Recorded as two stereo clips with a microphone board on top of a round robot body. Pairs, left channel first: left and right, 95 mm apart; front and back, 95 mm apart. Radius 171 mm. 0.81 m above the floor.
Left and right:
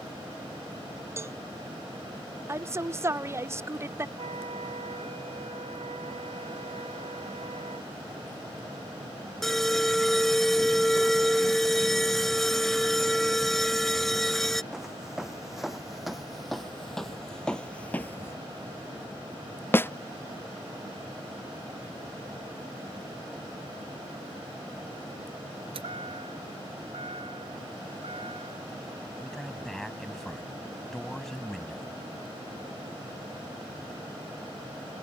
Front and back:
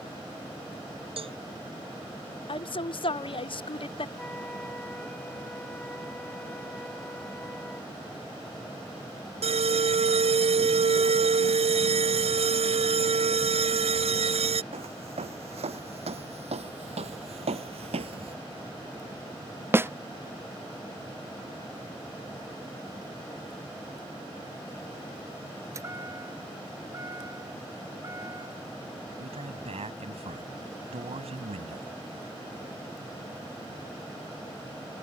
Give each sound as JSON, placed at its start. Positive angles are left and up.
{"t": 1.2, "sound": "a cowbell", "azimuth_deg": -155}
{"t": 2.5, "sound": "a woman speaking", "azimuth_deg": -30}
{"t": 4.2, "sound": "a flute", "azimuth_deg": -80}
{"t": 9.4, "sound": "an alarm", "azimuth_deg": 175}
{"t": 14.7, "sound": "footsteps", "azimuth_deg": -175}
{"t": 19.7, "sound": "a snare drum", "azimuth_deg": 135}
{"t": 25.7, "sound": "a chime", "azimuth_deg": -120}
{"t": 29.2, "sound": "a man speaking", "azimuth_deg": 175}